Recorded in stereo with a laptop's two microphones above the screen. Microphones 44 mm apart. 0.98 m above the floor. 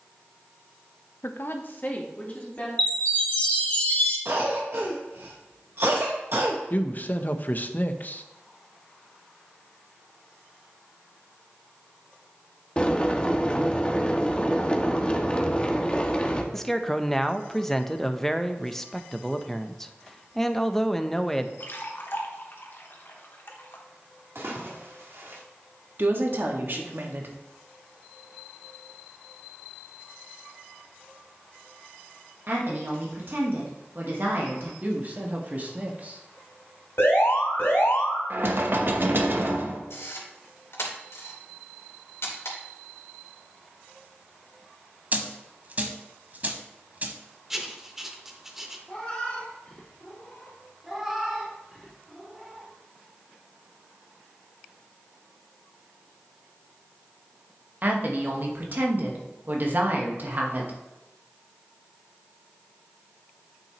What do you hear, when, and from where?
1.2 s a woman speaking: 60° left (ahead or behind), 0.6 m; by 2.7 s 35° left (ahead or behind), 2.5 m
2.8 s a chime: 35° left (ahead or behind), 2.5 m
4.2 s a cough: 60° right (ahead or behind), 0.7 m
6.7 s a man speaking: 40° left (ahead or behind), 0.7 m
12.8 s boiling: 20° left (ahead or behind), 1.2 m
16.5 s a man speaking: 5° left (ahead or behind), 0.7 m
21.6 s a splash: 55° left (ahead or behind), 1.0 m
24.4 s a splash: 75° right (ahead or behind), 1.7 m
26.0 s a woman speaking: 55° right (ahead or behind), 1.6 m
32.5 s a woman speaking: 55° right (ahead or behind), 1.4 m
34.8 s a man speaking: 40° right (ahead or behind), 1.9 m
37.0 s an alarm: 75° left (ahead or behind), 4 m
38.3 s knocking: 55° right (ahead or behind), 0.8 m
39.9 s a camera shutter: 80° left, 2.5 m
45.1 s a dropped coin: 40° right (ahead or behind), 1.0 m
47.5 s writing: 5° right (ahead or behind), 0.8 m
48.9 s a cat meowing: 25° left (ahead or behind), 3 m
50.8 s a cat meowing: 5° right (ahead or behind), 1.2 m
57.8 s a woman speaking: 45° right (ahead or behind), 1.4 m